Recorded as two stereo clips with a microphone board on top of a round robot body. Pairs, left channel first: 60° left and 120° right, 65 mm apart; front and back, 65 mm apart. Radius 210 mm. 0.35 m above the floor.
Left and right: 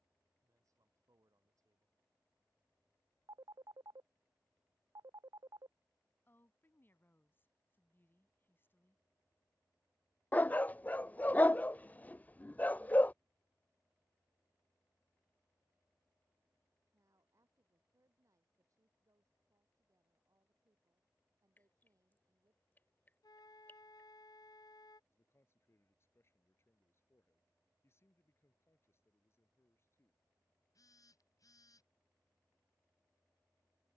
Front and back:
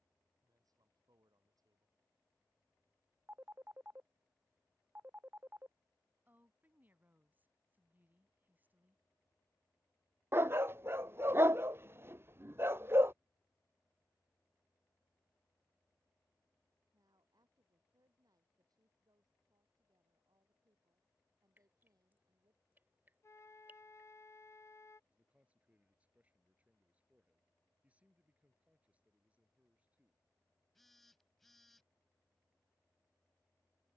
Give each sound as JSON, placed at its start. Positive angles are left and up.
{"t": 0.4, "sound": "a man speaking", "azimuth_deg": -155}
{"t": 3.3, "sound": "a phone ringing", "azimuth_deg": -120}
{"t": 6.3, "sound": "a woman speaking", "azimuth_deg": 115}
{"t": 10.3, "sound": "a dog barking", "azimuth_deg": 125}
{"t": 16.9, "sound": "a woman speaking", "azimuth_deg": -160}
{"t": 21.6, "sound": "dripping", "azimuth_deg": 120}
{"t": 23.2, "sound": "a flute", "azimuth_deg": 45}
{"t": 25.1, "sound": "a man speaking", "azimuth_deg": 110}
{"t": 30.8, "sound": "a phone buzzing", "azimuth_deg": 85}